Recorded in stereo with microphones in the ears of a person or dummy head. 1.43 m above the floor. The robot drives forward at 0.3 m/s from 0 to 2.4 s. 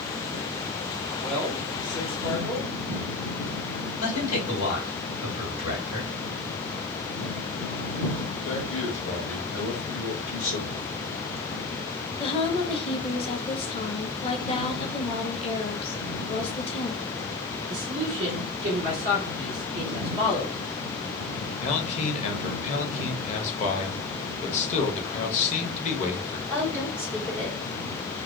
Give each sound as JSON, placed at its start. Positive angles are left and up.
{"t": 1.2, "sound": "a man speaking", "side_deg": 5, "distance_m": 0.9}
{"t": 4.0, "sound": "a man speaking", "side_deg": 75, "distance_m": 1.7}
{"t": 8.4, "sound": "a man speaking", "side_deg": 75, "distance_m": 1.0}
{"t": 12.2, "sound": "a woman speaking", "side_deg": 30, "distance_m": 0.7}
{"t": 17.7, "sound": "a man speaking", "side_deg": -40, "distance_m": 1.3}
{"t": 21.6, "sound": "a man speaking", "side_deg": 40, "distance_m": 0.7}
{"t": 26.5, "sound": "a woman speaking", "side_deg": 10, "distance_m": 1.7}